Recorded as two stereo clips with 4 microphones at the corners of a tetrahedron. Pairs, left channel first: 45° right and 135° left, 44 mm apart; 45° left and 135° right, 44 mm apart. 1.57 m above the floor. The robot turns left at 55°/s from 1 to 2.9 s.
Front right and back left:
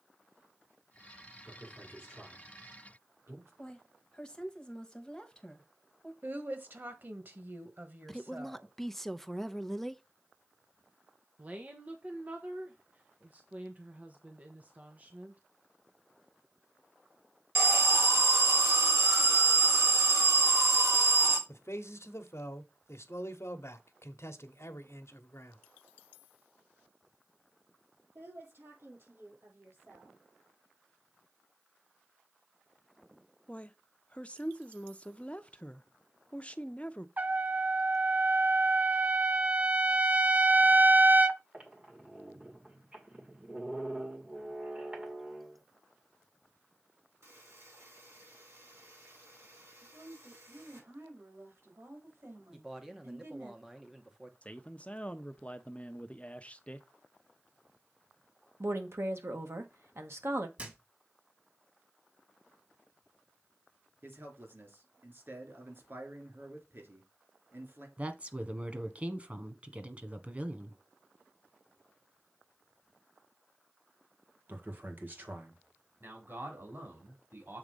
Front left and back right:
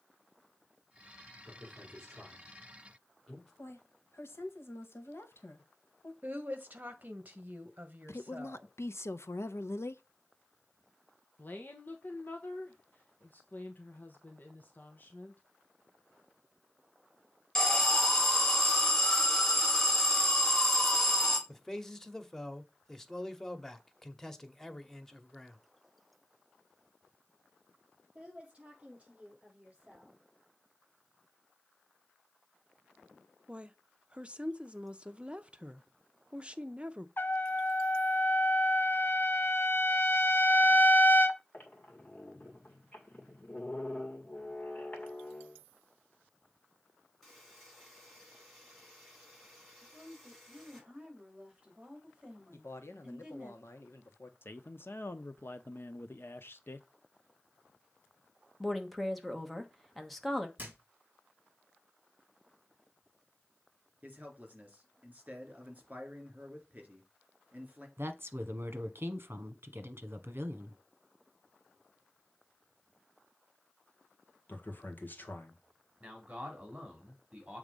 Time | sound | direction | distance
1.4 | a man speaking | 135° right | 3.5 m
3.6 | a woman speaking | 30° left | 1.6 m
6.2 | a woman speaking | 175° left | 1.5 m
8.1 | a woman speaking | 40° left | 0.6 m
11.4 | a woman speaking | 85° left | 1.1 m
17.6 | an alarm | 125° left | 1.9 m
21.5 | a man speaking | 35° right | 1.0 m
28.1 | a woman speaking | 165° left | 5 m
33.5 | a woman speaking | 85° right | 0.6 m
37.2 | a trumpet | 85° left | 0.6 m
41.5 | a squeak | 80° left | 1.7 m
47.2 | a buzzer | 140° left | 5.5 m
49.8 | a woman speaking | 155° left | 4 m
52.5 | a man speaking | 55° left | 1.5 m
54.4 | a man speaking | 15° left | 0.8 m
58.6 | a woman speaking | 135° left | 1.2 m
60.6 | a thud | 175° right | 1.6 m
64.0 | a man speaking | 170° left | 3 m
68.0 | a woman speaking | 165° right | 1.2 m
74.5 | a man speaking | 90° left | 1.8 m
76.0 | a man speaking | 160° left | 3.5 m